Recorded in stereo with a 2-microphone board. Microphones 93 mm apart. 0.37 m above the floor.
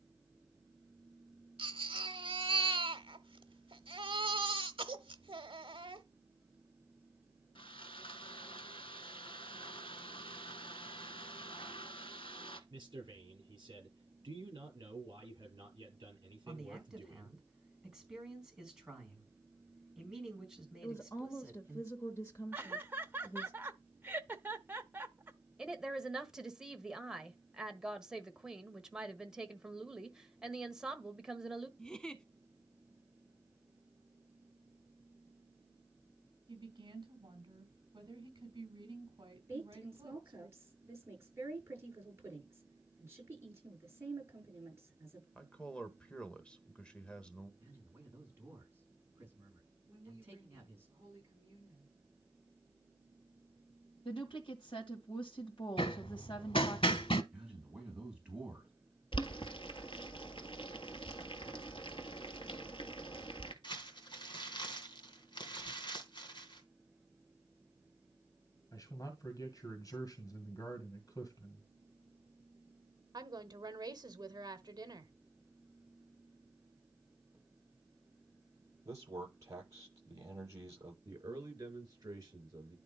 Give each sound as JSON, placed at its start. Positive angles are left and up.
{"t": 1.6, "sound": "a baby crying", "side_deg": -65, "distance_m": 0.8}
{"t": 7.5, "sound": "sawing", "side_deg": 70, "distance_m": 1.1}
{"t": 12.7, "sound": "a man speaking", "side_deg": -45, "distance_m": 8.5}
{"t": 16.5, "sound": "a man speaking", "side_deg": -5, "distance_m": 4.0}
{"t": 20.8, "sound": "a woman speaking", "side_deg": 30, "distance_m": 1.0}
{"t": 22.5, "sound": "laughter", "side_deg": -20, "distance_m": 0.8}
{"t": 25.6, "sound": "a woman speaking", "side_deg": -5, "distance_m": 1.4}
{"t": 31.8, "sound": "a giggle", "side_deg": 10, "distance_m": 0.7}
{"t": 36.5, "sound": "a woman speaking", "side_deg": -45, "distance_m": 3.5}
{"t": 39.5, "sound": "a woman speaking", "side_deg": -25, "distance_m": 5.5}
{"t": 45.4, "sound": "a man speaking", "side_deg": 10, "distance_m": 1.2}
{"t": 47.6, "sound": "a man speaking", "side_deg": -25, "distance_m": 4.5}
{"t": 49.9, "sound": "a woman speaking", "side_deg": -35, "distance_m": 5.5}
{"t": 54.0, "sound": "a woman speaking", "side_deg": 65, "distance_m": 2.0}
{"t": 55.8, "sound": "hammering", "side_deg": 70, "distance_m": 0.8}
{"t": 57.3, "sound": "a man speaking", "side_deg": -10, "distance_m": 3.0}
{"t": 59.1, "sound": "boiling", "side_deg": 65, "distance_m": 1.6}
{"t": 63.6, "sound": "crumpling", "side_deg": 55, "distance_m": 2.5}
{"t": 68.7, "sound": "a man speaking", "side_deg": 40, "distance_m": 2.0}
{"t": 73.1, "sound": "a woman speaking", "side_deg": -45, "distance_m": 1.1}
{"t": 78.8, "sound": "a man speaking", "side_deg": -35, "distance_m": 8.0}
{"t": 81.0, "sound": "a man speaking", "side_deg": -35, "distance_m": 5.5}